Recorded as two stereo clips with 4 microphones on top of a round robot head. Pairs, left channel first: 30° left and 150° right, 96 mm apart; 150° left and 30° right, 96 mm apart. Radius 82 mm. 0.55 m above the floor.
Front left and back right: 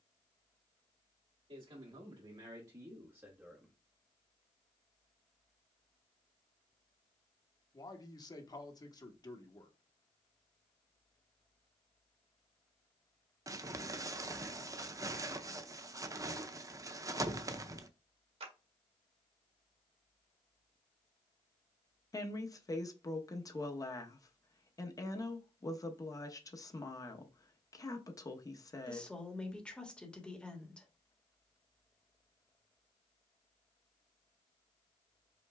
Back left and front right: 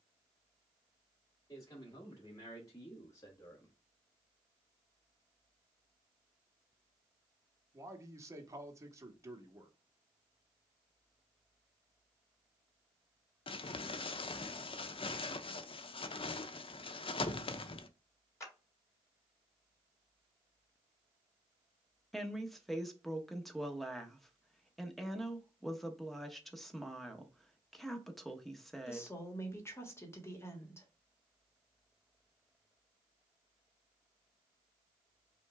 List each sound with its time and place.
1.5 s a man speaking: 160° right, 2.5 m; by 3.8 s 125° left, 1.2 m
7.7 s a man speaking: 10° left, 1.1 m
13.5 s crumpling: 160° left, 0.6 m
18.4 s a clap: 150° right, 2.5 m
22.1 s a woman speaking: 60° left, 1.0 m
28.9 s a woman speaking: 105° left, 1.5 m